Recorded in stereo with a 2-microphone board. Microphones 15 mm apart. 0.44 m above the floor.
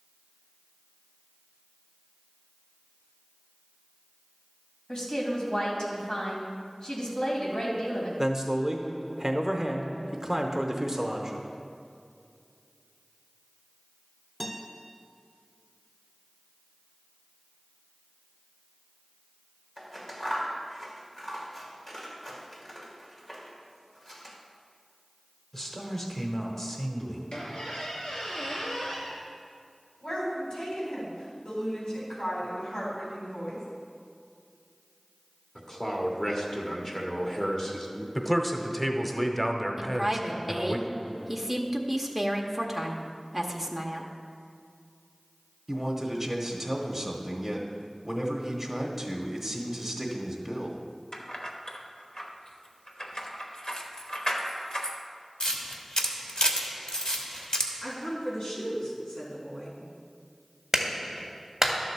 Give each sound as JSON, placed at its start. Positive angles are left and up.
{"t": 4.9, "sound": "a woman speaking", "side_deg": 50, "distance_m": 2.5}
{"t": 8.2, "sound": "a man speaking", "side_deg": -30, "distance_m": 0.9}
{"t": 14.4, "sound": "a guitar", "side_deg": 10, "distance_m": 1.2}
{"t": 19.8, "sound": "scissors", "side_deg": 15, "distance_m": 1.8}
{"t": 25.5, "sound": "a man speaking", "side_deg": 25, "distance_m": 1.2}
{"t": 27.3, "sound": "a squeak", "side_deg": 70, "distance_m": 2.5}
{"t": 30.0, "sound": "a woman speaking", "side_deg": 70, "distance_m": 3.5}
{"t": 35.5, "sound": "a man speaking", "side_deg": 35, "distance_m": 1.5}
{"t": 38.1, "sound": "a man speaking", "side_deg": 10, "distance_m": 0.8}
{"t": 39.8, "sound": "a woman speaking", "side_deg": -15, "distance_m": 0.8}
{"t": 45.7, "sound": "a man speaking", "side_deg": -20, "distance_m": 1.0}
{"t": 51.1, "sound": "keys jangling", "side_deg": 45, "distance_m": 1.0}
{"t": 55.4, "sound": "a camera shutter", "side_deg": 50, "distance_m": 1.3}
{"t": 57.8, "sound": "a woman speaking", "side_deg": 60, "distance_m": 4.0}
{"t": 60.7, "sound": "a clap", "side_deg": -30, "distance_m": 1.6}